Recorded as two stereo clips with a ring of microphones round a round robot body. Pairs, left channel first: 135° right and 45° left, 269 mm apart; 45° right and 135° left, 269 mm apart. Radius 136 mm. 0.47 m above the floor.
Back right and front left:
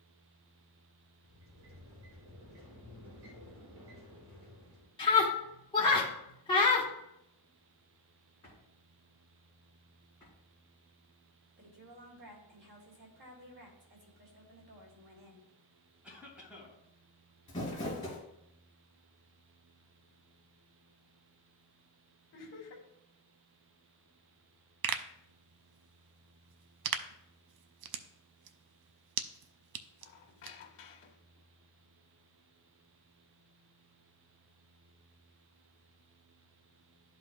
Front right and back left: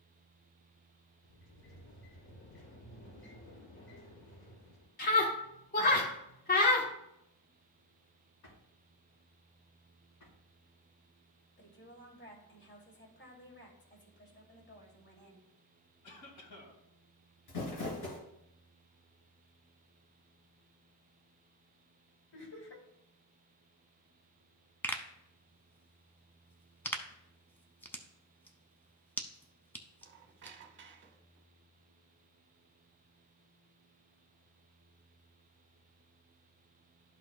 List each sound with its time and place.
1.2 s a sliding door: straight ahead, 3 m
5.0 s a scream: 75° right, 1.2 m
8.4 s a drawer: 55° right, 3 m
11.6 s a woman speaking: straight ahead, 3 m
16.0 s a cough: 40° right, 3 m
17.5 s crumpling: 60° right, 3.5 m
22.3 s laughter: 85° right, 2 m
24.8 s a pop: 35° left, 0.5 m
30.0 s a squeak: 175° right, 0.7 m